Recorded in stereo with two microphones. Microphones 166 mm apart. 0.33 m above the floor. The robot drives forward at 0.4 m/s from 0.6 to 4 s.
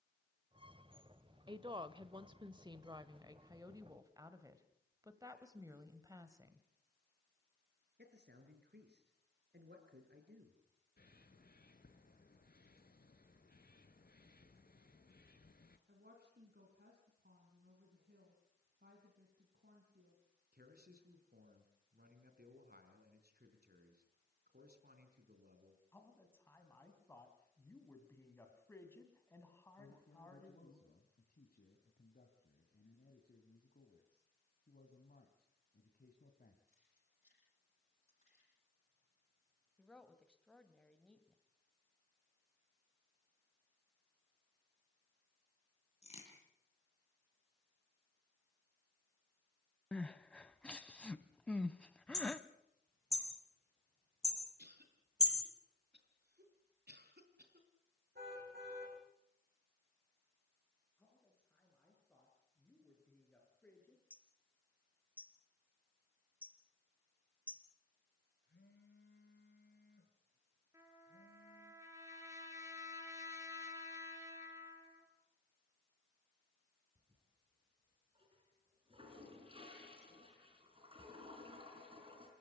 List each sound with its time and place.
1.5 s a woman speaking: 25° right (ahead or behind), 0.9 m; by 6.7 s 20° right (ahead or behind), 1.3 m
8.0 s a man speaking: 70° right (ahead or behind), 4 m
11.0 s a bird: 60° left (ahead or behind), 1.4 m
15.9 s a woman speaking: 70° right (ahead or behind), 3.5 m
20.5 s a man speaking: 60° right (ahead or behind), 3.5 m
25.9 s a man speaking: 15° left (ahead or behind), 3 m
29.8 s a man speaking: 60° left (ahead or behind), 2.5 m
36.7 s keys jangling: 40° left (ahead or behind), 8 m
39.8 s a woman speaking: 5° left (ahead or behind), 1.7 m
46.0 s a crack: 35° left (ahead or behind), 4.5 m
49.9 s crying: 5° left (ahead or behind), 0.7 m
52.1 s hammering: 5° left (ahead or behind), 8 m
54.6 s a cough: 70° right (ahead or behind), 3.5 m
58.1 s a car horn: 65° right (ahead or behind), 8.5 m
61.0 s a man speaking: 10° left (ahead or behind), 6.5 m
64.1 s hammering: 10° left (ahead or behind), 1.5 m
68.4 s a phone buzzing: 85° left, 3 m
70.7 s a trumpet: 15° right (ahead or behind), 3 m
77.0 s a toilet flushing: 30° right (ahead or behind), 4.5 m